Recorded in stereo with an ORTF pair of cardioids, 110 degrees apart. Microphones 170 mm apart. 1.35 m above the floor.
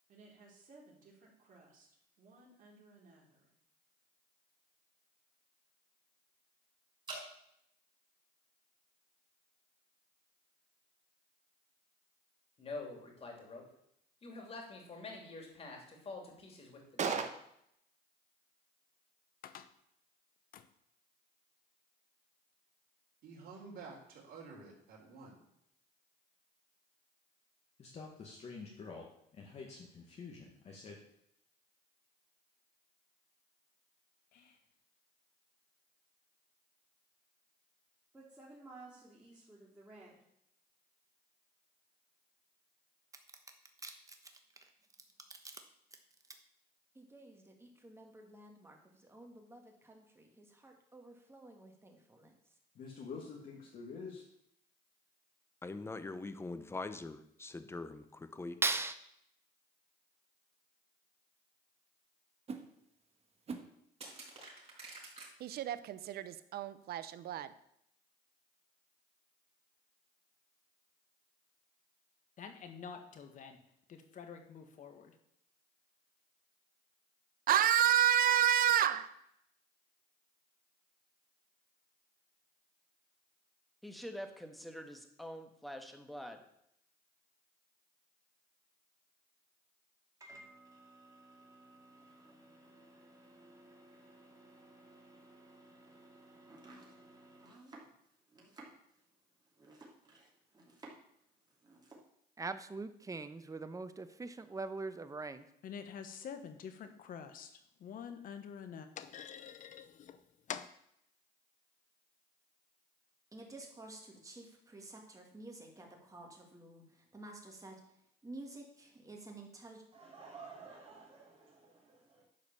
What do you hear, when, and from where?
0.1 s a woman speaking: 50° right, 3.5 m
7.1 s dripping: 25° right, 4.5 m
12.6 s a man speaking: 35° left, 3.5 m
17.0 s a gunshot: 45° right, 1.1 m
19.4 s a cupboard door: 60° left, 0.8 m
23.2 s a man speaking: 60° right, 4 m
27.8 s a man speaking: 40° left, 1.9 m
34.3 s whispering: 70° left, 2.5 m
38.1 s a woman speaking: 15° right, 3.5 m
43.1 s a crack: 20° right, 1.2 m
47.0 s a woman speaking: 15° right, 2.5 m
52.8 s a man speaking: 55° left, 2 m
55.6 s a man speaking: 15° left, 0.9 m
58.6 s a clap: 15° right, 0.6 m
62.5 s a whoosh: 40° right, 1.2 m
64.0 s crushing: 40° right, 4.5 m
65.4 s a woman speaking: 65° right, 0.7 m
72.4 s a man speaking: 50° left, 1.7 m
77.5 s a scream: 60° right, 0.8 m
83.8 s a woman speaking: straight ahead, 1.5 m
90.2 s a microwave: 20° right, 2 m
96.5 s chopping: 25° right, 3 m
102.4 s a man speaking: 20° right, 0.8 m
105.6 s a woman speaking: 60° left, 1.4 m
109.0 s a clunk: 45° left, 0.7 m
113.3 s a woman speaking: 20° right, 2.5 m
119.9 s laughter: 30° right, 5.5 m